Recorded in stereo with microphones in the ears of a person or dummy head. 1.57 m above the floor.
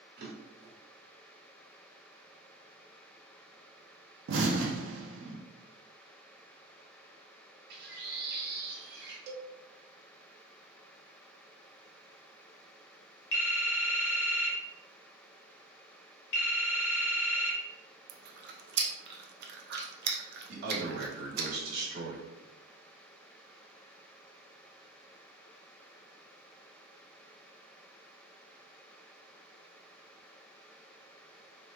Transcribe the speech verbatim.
The other record was destroyed.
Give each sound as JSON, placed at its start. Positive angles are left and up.
{"t": 0.2, "sound": "a drawer", "side_deg": -55, "distance_m": 1.9}
{"t": 4.3, "sound": "an explosion", "side_deg": -80, "distance_m": 1.2}
{"t": 7.7, "sound": "a bird", "side_deg": -65, "distance_m": 1.3}
{"t": 9.3, "sound": "a cowbell", "side_deg": -45, "distance_m": 0.9}
{"t": 13.3, "sound": "a phone ringing", "side_deg": 65, "distance_m": 1.0}
{"t": 18.1, "sound": "chewing", "side_deg": -50, "distance_m": 0.5}
{"t": 20.5, "sound": "a man speaking", "side_deg": -60, "distance_m": 1.8}